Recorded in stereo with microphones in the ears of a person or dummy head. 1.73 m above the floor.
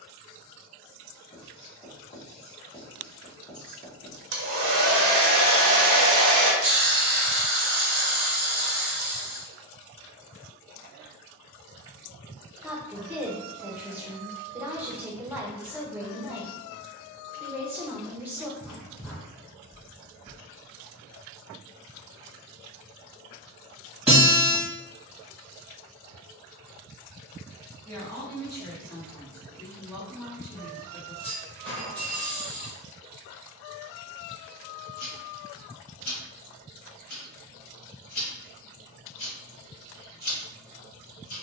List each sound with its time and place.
1.3 s writing: 35° left (ahead or behind), 1.0 m
4.3 s a hair dryer: 75° right (ahead or behind), 0.9 m
6.6 s a hiss: 40° right (ahead or behind), 0.6 m
12.6 s a woman speaking: 10° right (ahead or behind), 0.6 m
18.6 s writing: centre (ahead or behind), 0.7 m
24.1 s a guitar: 5° right (ahead or behind), 1.4 m
27.9 s a woman speaking: 15° left (ahead or behind), 0.8 m
31.2 s a clunk: 10° left (ahead or behind), 0.7 m
35.0 s ticking: 65° left (ahead or behind), 1.2 m